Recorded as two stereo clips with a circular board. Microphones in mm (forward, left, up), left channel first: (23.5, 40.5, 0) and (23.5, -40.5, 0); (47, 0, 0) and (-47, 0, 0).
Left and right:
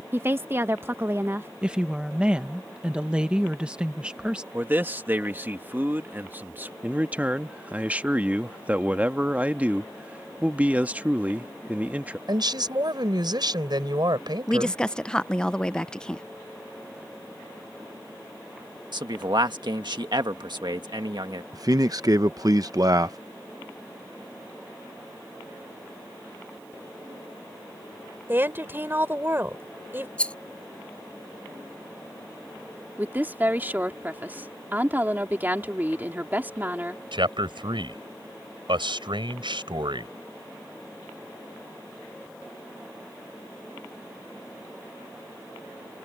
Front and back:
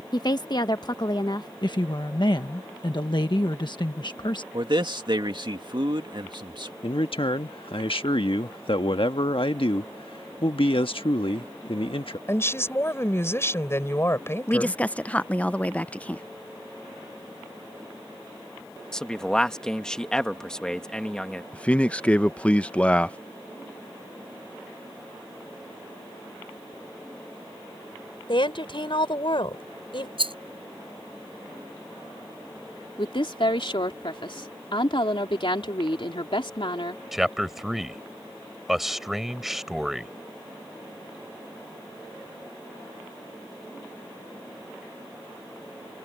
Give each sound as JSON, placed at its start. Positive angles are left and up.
{"t": 0.1, "sound": "a woman speaking", "azimuth_deg": -30}
{"t": 1.6, "sound": "a woman speaking", "azimuth_deg": -15}
{"t": 4.5, "sound": "a man speaking", "azimuth_deg": -150}
{"t": 6.8, "sound": "a man speaking", "azimuth_deg": -20}
{"t": 12.3, "sound": "a woman speaking", "azimuth_deg": -60}
{"t": 14.5, "sound": "a woman speaking", "azimuth_deg": 35}
{"t": 18.9, "sound": "a man speaking", "azimuth_deg": -80}
{"t": 21.5, "sound": "a man speaking", "azimuth_deg": -75}
{"t": 28.3, "sound": "a woman speaking", "azimuth_deg": -25}
{"t": 30.2, "sound": "a rattle", "azimuth_deg": 165}
{"t": 33.0, "sound": "a woman speaking", "azimuth_deg": -25}
{"t": 37.1, "sound": "a man speaking", "azimuth_deg": -95}